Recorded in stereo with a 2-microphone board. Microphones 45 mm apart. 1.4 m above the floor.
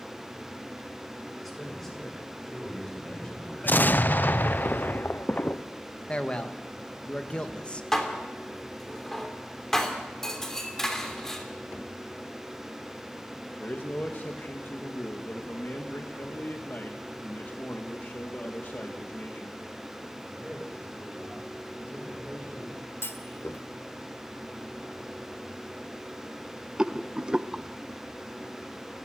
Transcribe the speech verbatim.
Farewell. You are guiltless. There is no exception to the rule, but if a man drinks only at night, he must warn which show the other side of the nation.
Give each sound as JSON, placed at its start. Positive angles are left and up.
{"t": 1.4, "sound": "a man speaking", "side_deg": 0, "distance_m": 7.0}
{"t": 3.6, "sound": "an explosion", "side_deg": 45, "distance_m": 0.7}
{"t": 6.1, "sound": "a man speaking", "side_deg": 25, "distance_m": 1.6}
{"t": 7.9, "sound": "dishes clattering", "side_deg": 10, "distance_m": 3.0}
{"t": 13.6, "sound": "a man speaking", "side_deg": 45, "distance_m": 1.8}
{"t": 20.3, "sound": "a man speaking", "side_deg": 5, "distance_m": 6.0}
{"t": 23.0, "sound": "a clunk", "side_deg": 60, "distance_m": 1.8}
{"t": 26.8, "sound": "a rattle", "side_deg": -20, "distance_m": 0.7}